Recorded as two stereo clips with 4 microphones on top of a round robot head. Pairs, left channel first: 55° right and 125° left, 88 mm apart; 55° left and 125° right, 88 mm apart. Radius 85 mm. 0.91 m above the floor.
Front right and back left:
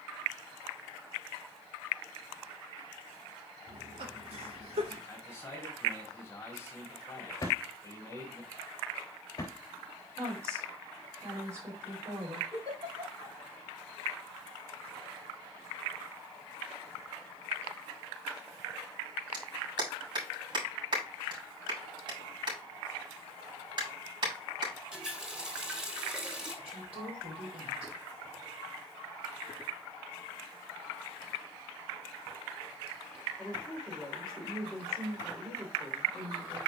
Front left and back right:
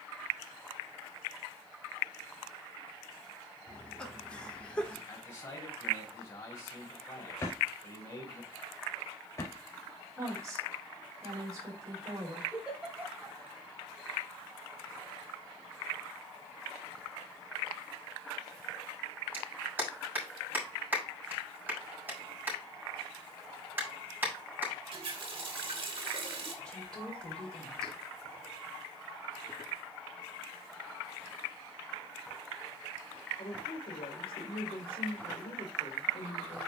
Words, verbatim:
At the sight of Grant, his eyes seemed to flash, but he made the... Thanks. Coming swiftly forward. Chapter thirty-eight. The refrigerators that you've been seeing at Liverpool in the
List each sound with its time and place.
3.7 s laughter: 135° left, 2.5 m
5.1 s a man speaking: 15° left, 4 m
7.4 s a drawer: straight ahead, 3 m
10.2 s a woman speaking: 175° right, 5 m
12.5 s a giggle: 160° left, 4.5 m
19.3 s a clap: 165° left, 5.5 m
24.9 s a running tap: 155° right, 2 m
26.6 s a woman speaking: 140° left, 4 m
33.4 s a woman speaking: 40° left, 3.5 m